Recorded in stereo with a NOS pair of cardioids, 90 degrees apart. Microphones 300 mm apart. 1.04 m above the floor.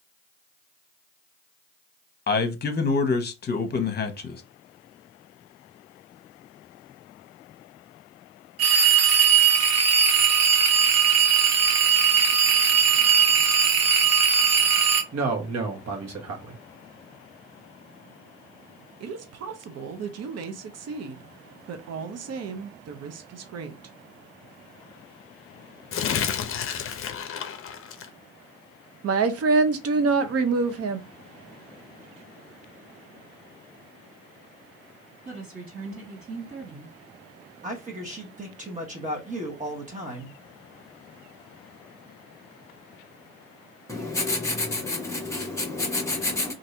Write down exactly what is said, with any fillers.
I've given orders to open the hatches. No, no, Bobby said hotly. It is possible that you may succeed, but all the same, the risk is great. My friends, do not remove him. Let us return to eighteen thirty. I figure she'd think too much about you all the time.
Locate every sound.
2.3 s a man speaking: 35° left, 0.9 m
8.6 s a phone ringing: 55° right, 0.8 m
15.1 s a man speaking: 60° right, 1.2 m
19.0 s a woman speaking: 60° right, 0.6 m
25.9 s crumpling: 45° left, 0.6 m
29.0 s a woman speaking: 50° right, 0.7 m
35.2 s a woman speaking: 45° right, 2 m
37.6 s a man speaking: 25° right, 1.1 m
43.9 s writing: 10° left, 1.0 m